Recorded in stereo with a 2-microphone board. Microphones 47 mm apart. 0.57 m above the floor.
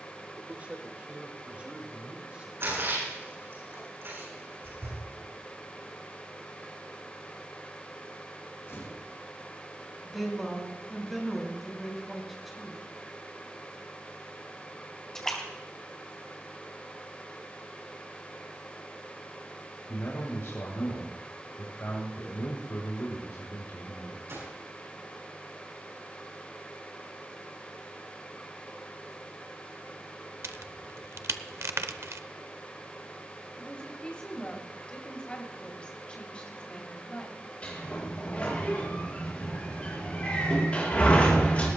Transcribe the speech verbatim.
They love and venerate the great white tooth. He not only saw no one, but found that no further liberties had been taken away. With increasing wealth, Dickens had, of course, changed his manner of life.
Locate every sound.
0.4 s a man speaking: 35° right (ahead or behind), 2 m; by 2.5 s 25° right (ahead or behind), 4.5 m
2.6 s a splash: 55° right (ahead or behind), 8 m
8.7 s a camera shutter: 55° left (ahead or behind), 7 m
10.1 s a woman speaking: centre (ahead or behind), 5 m
15.2 s a splash: 10° left (ahead or behind), 3.5 m
19.9 s a man speaking: 55° left (ahead or behind), 3 m
24.3 s a gunshot: 65° right (ahead or behind), 7 m
30.4 s a crack: 75° right (ahead or behind), 0.7 m
33.6 s a woman speaking: 25° left (ahead or behind), 2.5 m
37.6 s a sliding door: 30° left (ahead or behind), 5 m